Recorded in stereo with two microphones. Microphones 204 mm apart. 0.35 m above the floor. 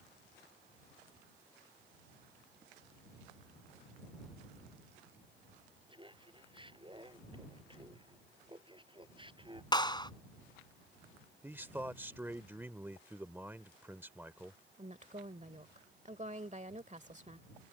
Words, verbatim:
These thoughts strayed dreamily through the mind of Prince Michael. I'm not going by York. I'm going by a Newcastle snap.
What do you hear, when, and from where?
5.9 s laughter: 25° right (ahead or behind)
9.7 s a clap: 20° left (ahead or behind)
11.4 s a man speaking: 10° right (ahead or behind)
14.8 s a woman speaking: 35° right (ahead or behind)